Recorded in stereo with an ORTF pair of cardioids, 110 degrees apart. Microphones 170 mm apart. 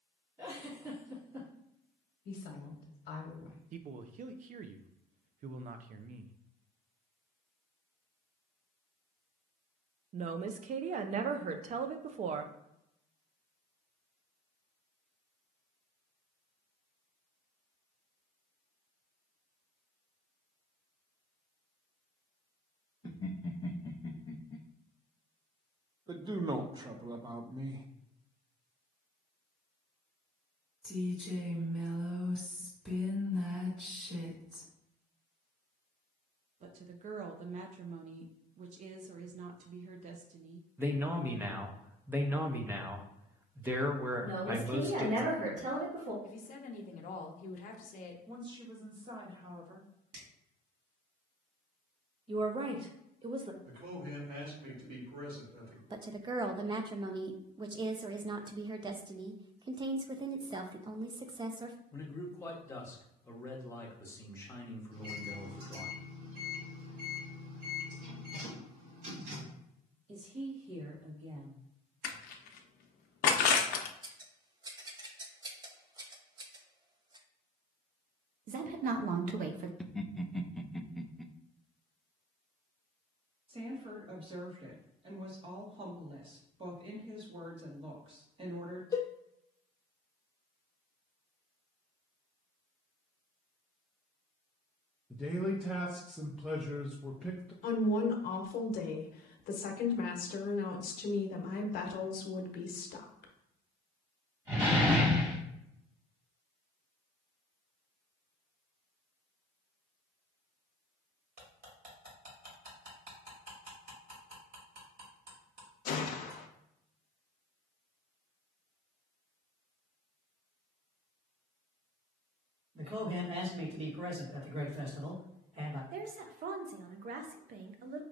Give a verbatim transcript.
Be silent. I will write. People will hear you who will not hear me. No, Miss Katie, I never heard tell of it before. But do not trouble about me. D J Mello, spin that shit. But to the girl, the matrimony, which is or is not to be her destiny. They know me now. They know me now. There where no, I most. I never heard tell of it before. If he said anything at all, he would have to say it once she was inside, however. You are right. It was the... The Kohen asked me to be present at the... But to the girl, the matrimony, which is or is not to be her destiny, contains within itself the only successor... When it grew quite dusk, a red light was seen shining from the window of the drawing. Is he here again? Zeb had not long to wait for... Sanford observed it, and was all humbleness, both in his words and looks, in order to... Daily tasks and pleasures were picked. On one awful day, the second master announced to me that my battles would be stopped. The Kohen asked me to be present at the great festival, and I... There's that Franzi on a grassy bank, a little...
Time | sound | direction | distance
0.4 | a giggle | 15° right | 1.6 m
2.2 | a woman speaking | 65° left | 1.1 m
3.7 | a man speaking | 50° right | 0.5 m
10.1 | a woman speaking | 45° right | 0.5 m
23.1 | laughter | 20° left | 0.5 m
26.1 | a man speaking | 25° right | 0.6 m
30.8 | a woman speaking | straight ahead | 2 m
36.6 | a woman speaking | 45° right | 0.6 m
40.8 | a man speaking | 15° right | 0.7 m
44.2 | a woman speaking | 50° right | 1.7 m
46.2 | a woman speaking | 50° left | 0.9 m
48.3 | a woman speaking | 30° right | 1.2 m
50.1 | a finger snap | 70° right | 2.5 m
52.3 | a woman speaking | 30° right | 0.8 m
53.6 | a man speaking | 65° right | 1.9 m
55.9 | a woman speaking | 25° right | 0.6 m
61.9 | a man speaking | 15° left | 1.1 m
64.9 | a microwave | 65° right | 2.5 m
70.1 | a woman speaking | 40° right | 1.4 m
72.0 | crushing | 65° left | 0.8 m
74.0 | scissors | 25° right | 0.6 m
78.5 | a woman speaking | 55° right | 0.6 m
79.8 | laughter | 5° left | 0.5 m
83.5 | a woman speaking | 35° right | 1.5 m
88.9 | a cowbell | 20° left | 0.7 m
95.1 | a man speaking | 5° right | 0.6 m
97.6 | a woman speaking | 60° left | 1.0 m
104.5 | a door slam | 10° right | 2 m
111.4 | cutlery clinking | 65° right | 2 m
115.9 | a gunshot | 55° left | 0.6 m
122.8 | a man speaking | 40° right | 1.7 m
125.9 | a woman speaking | 60° right | 0.8 m